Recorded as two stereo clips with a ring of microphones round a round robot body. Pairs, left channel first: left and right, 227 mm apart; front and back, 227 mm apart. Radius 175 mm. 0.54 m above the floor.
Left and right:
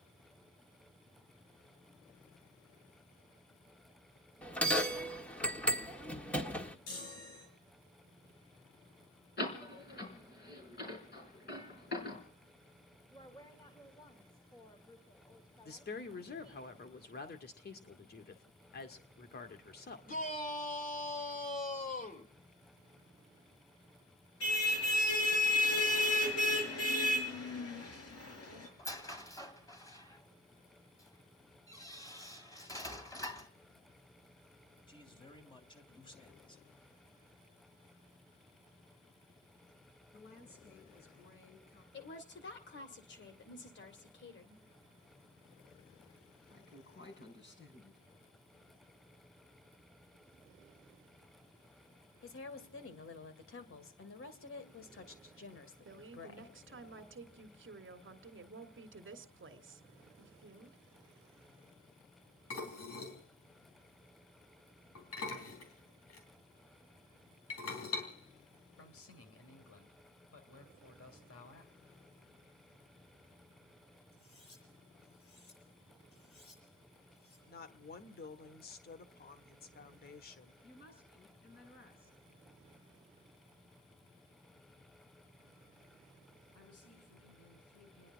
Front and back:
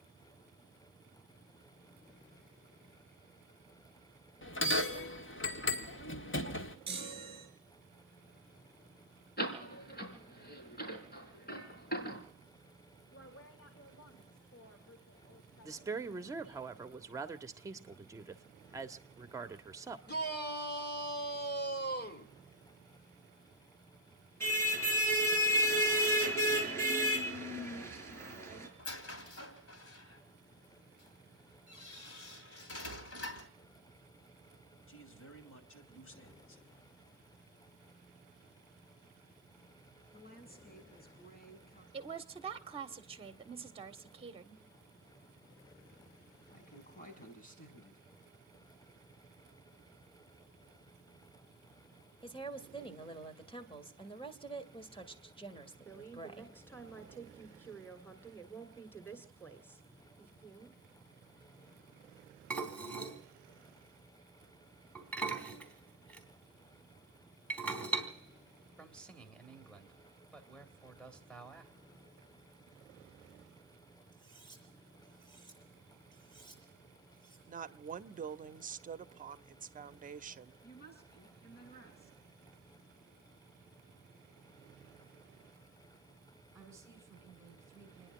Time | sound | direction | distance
4.4 | a bell | 5° left | 1.7 m
6.9 | a chime | 115° left | 6 m
9.4 | a door slam | 45° left | 4.5 m
13.1 | a woman speaking | 15° left | 2 m
15.7 | a woman speaking | 110° left | 1.7 m
20.1 | a shout | 40° left | 2.5 m
24.4 | a car horn | 80° left | 6 m
28.8 | a squeak | 15° left | 2.5 m
34.9 | a man speaking | 20° left | 3 m
40.1 | a woman speaking | 45° left | 7 m
41.9 | a woman speaking | 120° left | 1.8 m
46.5 | a man speaking | 55° left | 5.5 m
52.2 | a woman speaking | 65° left | 2 m
55.9 | a woman speaking | 80° right | 1.7 m
62.5 | dishes clattering | 85° left | 3.5 m
68.8 | a man speaking | 85° left | 3 m
74.1 | cutlery clinking | 70° left | 8 m
77.5 | a woman speaking | 130° left | 1.0 m
80.6 | a woman speaking | 45° left | 7.5 m
86.5 | a woman speaking | 100° left | 5 m